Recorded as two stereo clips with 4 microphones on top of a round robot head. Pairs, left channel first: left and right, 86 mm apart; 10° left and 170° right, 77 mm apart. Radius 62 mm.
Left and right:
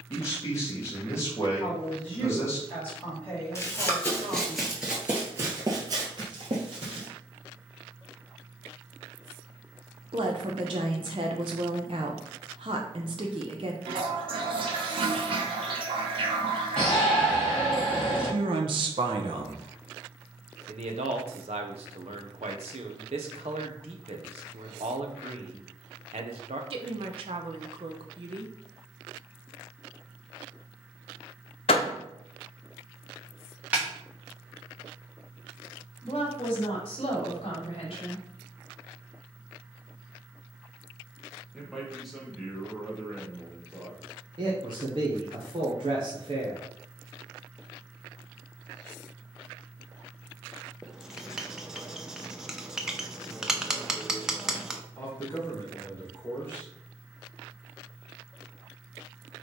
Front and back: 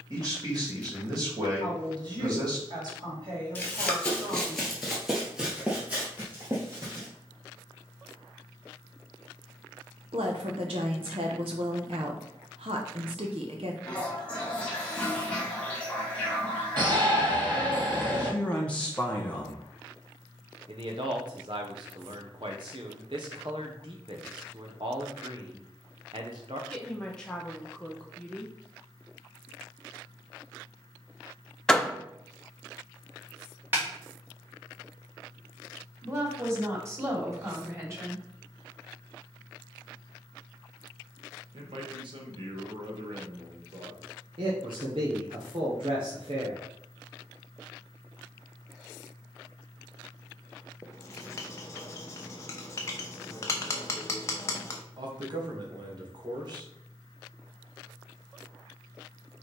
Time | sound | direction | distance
0.1 | a man speaking | 160° left | 2.5 m
1.6 | a woman speaking | 165° left | 3 m
3.5 | running footsteps | 65° left | 1.8 m
10.1 | a woman speaking | 135° right | 1.0 m
13.9 | a toilet flushing | 70° right | 1.2 m
16.8 | a shout | 175° left | 3 m
18.1 | a man speaking | 70° right | 0.9 m
20.7 | a man speaking | 120° right | 0.9 m
26.7 | a woman speaking | 75° right | 0.9 m
31.7 | a door slam | 90° left | 0.9 m
33.7 | a snare drum | 145° right | 1.0 m
36.0 | a woman speaking | 135° left | 2.5 m
41.5 | a man speaking | straight behind | 1.6 m
44.4 | a man speaking | 135° right | 1.1 m
50.8 | writing | 10° right | 0.6 m
55.0 | a man speaking | 160° left | 1.8 m